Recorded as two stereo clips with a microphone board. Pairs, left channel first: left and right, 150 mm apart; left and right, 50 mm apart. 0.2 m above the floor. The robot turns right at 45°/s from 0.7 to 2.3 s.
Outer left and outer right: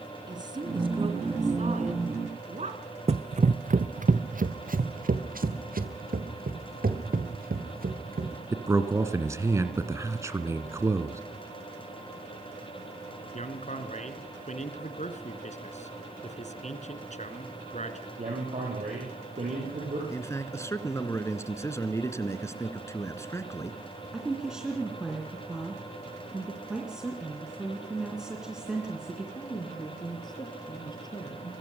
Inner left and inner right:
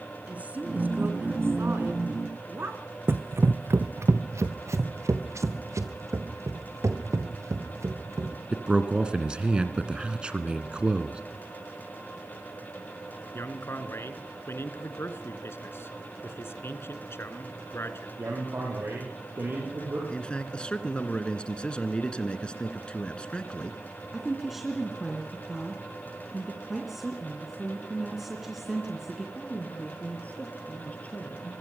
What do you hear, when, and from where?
0.3 s a woman speaking: 145° right, 2.5 m; by 2.8 s 70° right, 2.5 m
3.1 s running footsteps: 45° right (ahead or behind), 0.7 m; by 8.3 s 80° right, 4 m
8.5 s a man speaking: 20° right (ahead or behind), 1.8 m
13.3 s a man speaking: 55° left (ahead or behind), 2.5 m
18.2 s a man speaking: 50° right (ahead or behind), 7 m
20.1 s a man speaking: 20° left (ahead or behind), 1.9 m
24.1 s a woman speaking: 5° right (ahead or behind), 2.5 m
29.4 s a woman speaking: 30° left (ahead or behind), 3.5 m